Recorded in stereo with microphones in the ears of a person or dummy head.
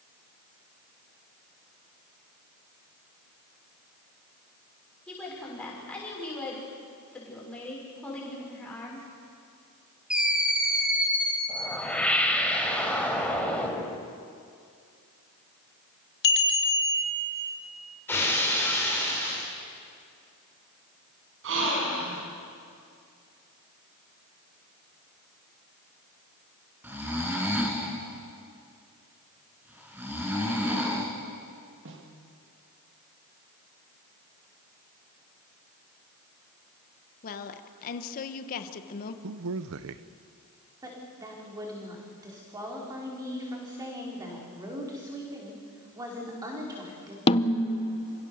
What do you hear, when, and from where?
5.1 s a woman speaking: 10° left (ahead or behind), 6 m
10.1 s a scream: 5° right (ahead or behind), 2.5 m
11.5 s a whoosh: 5° left (ahead or behind), 2.5 m
16.2 s a bell: 65° left (ahead or behind), 1.3 m
18.1 s breaking glass: 10° left (ahead or behind), 3.5 m
21.4 s a gasp: 70° right (ahead or behind), 5.5 m
26.8 s snoring: 10° right (ahead or behind), 2.5 m
31.9 s a snare drum: 70° right (ahead or behind), 2.5 m
37.2 s a woman speaking: 50° left (ahead or behind), 1.5 m
39.2 s a man speaking: 70° right (ahead or behind), 0.8 m
40.8 s a woman speaking: 15° right (ahead or behind), 4.5 m
47.3 s a snare drum: 30° left (ahead or behind), 0.9 m